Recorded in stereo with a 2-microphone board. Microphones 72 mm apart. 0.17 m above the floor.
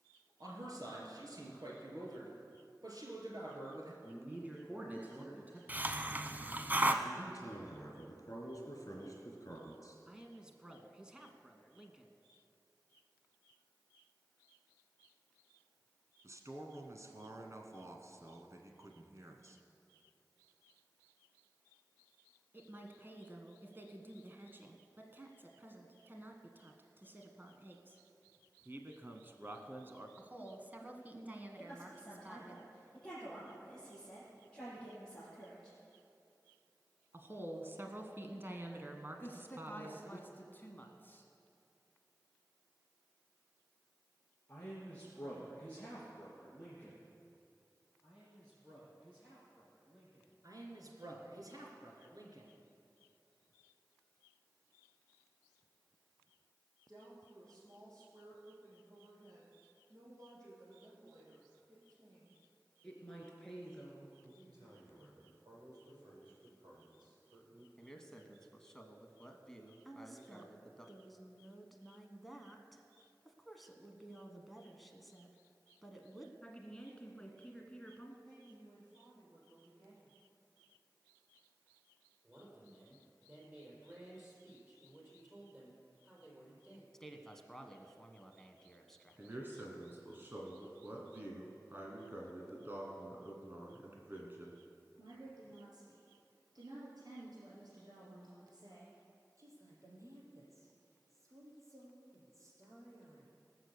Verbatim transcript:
On her side, she seemed quite bewildered, but she looked about her with You need your coordinates in order to touch it. In that time, however, the parlors were furnished with carpets. I am his brother, his half-brother, Lincoln. The storeroom is far enough off so that he couldn't hear us. It might pay, though, if they could do the hatching, but cats at present cannot be taught to sit upon eggs. He becomes Rockland's arc. A hole several feet in diameter marks the spot. It can't go on like this, he said, trying to give himself courage. A hole several feet in diameter marks the spot. This lasted two months. I am his brother, his half-brother, Lincoln. I am his brother, his half-brother, Lincoln. I am his brother, his half-brother, Lincoln. Down through a small square opening overhead, no larger than a ventilator, it came. It might pay, though. In time, however, the parlors were furnished with carpets, curtains. And your sentence will show with what view I regarded the doctor. There was no denying that. Of course it would be all the better, she said. But it would. Raggedy Ann can play Peter, Peter, Pump. Maybe you and Father were going to get him. One of them then, then made a grand speech in which he told them how they were to date. Stated thus broadly, the formula of ampere abstract. And your sentence will show with what view I regarded the dogma of non-intervention. Margaret did not speak, did not attend to what Mister Bell went on to say. She's like a necklace, sweet soul and starry eyed.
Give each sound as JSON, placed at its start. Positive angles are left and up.
{"t": 0.4, "sound": "a man speaking", "side_deg": -60, "distance_m": 3.5}
{"t": 4.0, "sound": "a man speaking", "side_deg": -25, "distance_m": 1.5}
{"t": 5.7, "sound": "a hiss", "side_deg": -25, "distance_m": 0.8}
{"t": 7.0, "sound": "a man speaking", "side_deg": 50, "distance_m": 3.5}
{"t": 10.1, "sound": "a man speaking", "side_deg": -10, "distance_m": 1.4}
{"t": 16.2, "sound": "a man speaking", "side_deg": -45, "distance_m": 1.6}
{"t": 22.5, "sound": "a woman speaking", "side_deg": -30, "distance_m": 1.3}
{"t": 28.6, "sound": "a man speaking", "side_deg": -30, "distance_m": 1.3}
{"t": 30.2, "sound": "a woman speaking", "side_deg": -25, "distance_m": 1.4}
{"t": 31.6, "sound": "a woman speaking", "side_deg": 5, "distance_m": 4.0}
{"t": 37.1, "sound": "a woman speaking", "side_deg": -30, "distance_m": 1.3}
{"t": 39.2, "sound": "a man speaking", "side_deg": 30, "distance_m": 1.4}
{"t": 44.5, "sound": "a man speaking", "side_deg": 15, "distance_m": 3.0}
{"t": 48.0, "sound": "a man speaking", "side_deg": -15, "distance_m": 5.5}
{"t": 50.4, "sound": "a man speaking", "side_deg": -60, "distance_m": 2.5}
{"t": 56.9, "sound": "a woman speaking", "side_deg": -55, "distance_m": 6.0}
{"t": 62.8, "sound": "a woman speaking", "side_deg": 10, "distance_m": 3.0}
{"t": 64.2, "sound": "a man speaking", "side_deg": -75, "distance_m": 5.5}
{"t": 67.8, "sound": "a man speaking", "side_deg": 10, "distance_m": 1.3}
{"t": 69.8, "sound": "a woman speaking", "side_deg": 0, "distance_m": 1.2}
{"t": 76.4, "sound": "a woman speaking", "side_deg": 15, "distance_m": 2.0}
{"t": 78.2, "sound": "a woman speaking", "side_deg": -70, "distance_m": 6.0}
{"t": 82.2, "sound": "a man speaking", "side_deg": -30, "distance_m": 4.5}
{"t": 86.9, "sound": "a man speaking", "side_deg": 10, "distance_m": 1.1}
{"t": 89.2, "sound": "a man speaking", "side_deg": -30, "distance_m": 1.8}
{"t": 95.0, "sound": "a woman speaking", "side_deg": -65, "distance_m": 3.0}
{"t": 99.4, "sound": "a woman speaking", "side_deg": -45, "distance_m": 4.0}